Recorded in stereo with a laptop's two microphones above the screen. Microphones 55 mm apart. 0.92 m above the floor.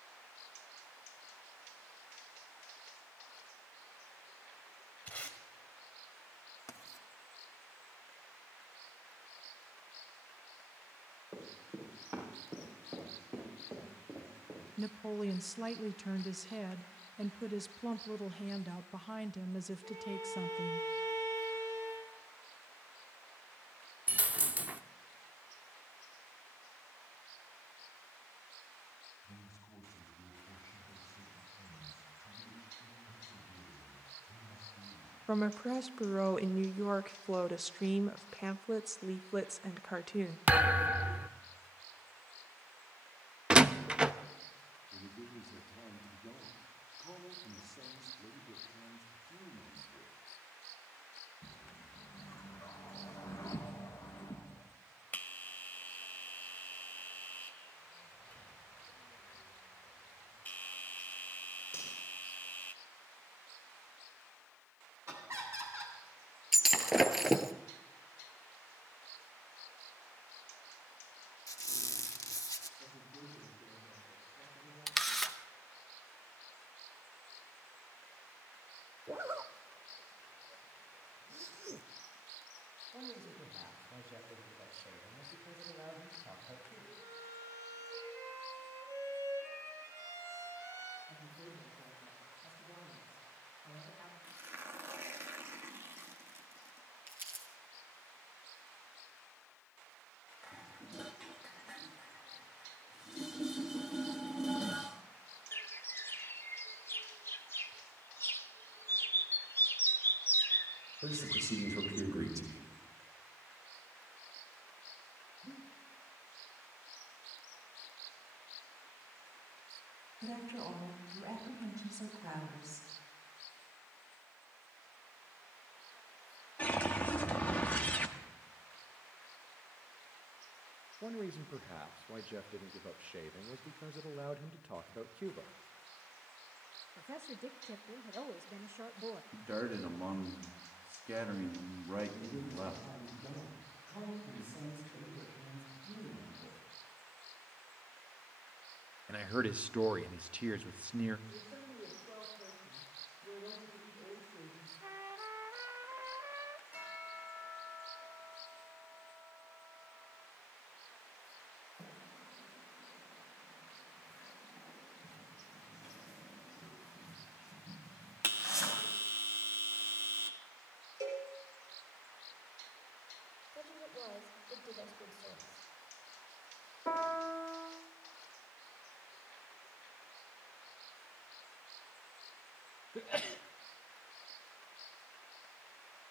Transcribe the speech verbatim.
Napoleon slightly turned his head and put his plump little hand out behind him as if to take something. From a press bureau in New York flowed a stream of pamphlets, leaflets, and cartoons. One reason perhaps why Jeff didn't get shaven was because it allowed him to talk about truth. Please, the proceedings will be agreed to. But after all, your apprehensions are cloudless. One reason, perhaps, why Jeff didn't give up shaving was because it allowed him to talk about Cuba. Professor Dick Tipler had always been a sharp boy. He darted among them, scattering them right and left. And I heard his story and his tears with sneer. It was, it did us good service.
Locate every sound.
5.1 s tape being pulled: 25° left (ahead or behind), 1.5 m
6.7 s writing: 80° left, 1.5 m
11.3 s running footsteps: 40° right (ahead or behind), 8 m; by 14.7 s 65° right (ahead or behind), 7.5 m
14.8 s a woman speaking: centre (ahead or behind), 0.9 m
19.8 s a violin: 75° right (ahead or behind), 7.5 m
24.1 s a dropped coin: 30° right (ahead or behind), 0.7 m
29.2 s a man speaking: 65° left (ahead or behind), 3.5 m
35.3 s a woman speaking: 5° right (ahead or behind), 0.5 m
40.5 s a thud: 30° right (ahead or behind), 0.7 m
43.5 s a door slam: 20° right (ahead or behind), 0.7 m
44.9 s a man speaking: 5° left (ahead or behind), 1.9 m
51.4 s a whoosh: 65° left (ahead or behind), 2.5 m
55.1 s a bell: 30° left (ahead or behind), 0.7 m
61.7 s cutlery clinking: 45° left (ahead or behind), 8 m
65.1 s laughter: 55° right (ahead or behind), 8 m
66.5 s breaking glass: 5° right (ahead or behind), 1.0 m
71.5 s a squeak: 85° left, 1.2 m
72.8 s a man speaking: 35° left (ahead or behind), 9.5 m
74.9 s a camera shutter: 5° left (ahead or behind), 1.1 m
79.1 s a zipper: 55° right (ahead or behind), 0.9 m
82.9 s a man speaking: 50° right (ahead or behind), 5 m
87.0 s a violin: 65° right (ahead or behind), 9 m
91.1 s a man speaking: 35° right (ahead or behind), 7 m
94.2 s tearing paper: 45° right (ahead or behind), 1.7 m
97.1 s crumpling: 40° right (ahead or behind), 5.5 m
100.4 s dishes clattering: 10° right (ahead or behind), 1.0 m
105.5 s a bird: 45° left (ahead or behind), 1.0 m
111.0 s a man speaking: 70° right (ahead or behind), 4.5 m
115.4 s breathing: 70° right (ahead or behind), 4.5 m
120.2 s a woman speaking: 80° right, 6 m
126.6 s a whoosh: 30° left (ahead or behind), 1.1 m
131.0 s a man speaking: 20° right (ahead or behind), 0.8 m
137.0 s a woman speaking: 45° right (ahead or behind), 0.8 m
139.3 s a man speaking: 40° right (ahead or behind), 1.4 m
142.1 s a man speaking: 30° right (ahead or behind), 7 m
149.1 s a man speaking: 25° right (ahead or behind), 0.9 m
151.3 s a woman speaking: 70° right (ahead or behind), 3.5 m
154.8 s a trumpet: 55° right (ahead or behind), 0.7 m
156.7 s a bell: 35° right (ahead or behind), 6.5 m
161.8 s a bird: 10° right (ahead or behind), 5 m
168.2 s a bell: 45° right (ahead or behind), 1.1 m
171.0 s a cowbell: 80° right, 5.5 m
173.5 s a woman speaking: 5° left (ahead or behind), 3 m
176.8 s a piano: 40° left (ahead or behind), 4 m
182.9 s a sneeze: 25° left (ahead or behind), 0.8 m